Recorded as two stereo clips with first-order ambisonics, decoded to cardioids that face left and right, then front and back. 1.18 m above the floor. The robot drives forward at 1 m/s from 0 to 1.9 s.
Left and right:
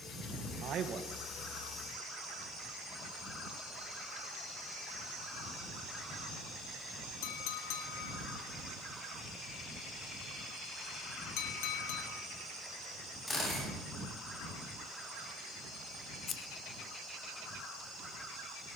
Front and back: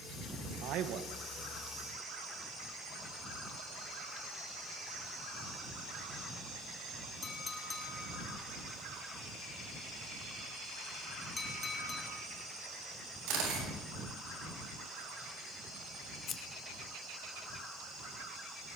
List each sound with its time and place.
0.6 s a man speaking: 135° right, 0.9 m; by 1.1 s 150° right, 1.3 m
7.2 s a clink: 75° left, 1.4 m
13.3 s a camera shutter: 175° left, 7 m
16.3 s scissors: 50° left, 0.7 m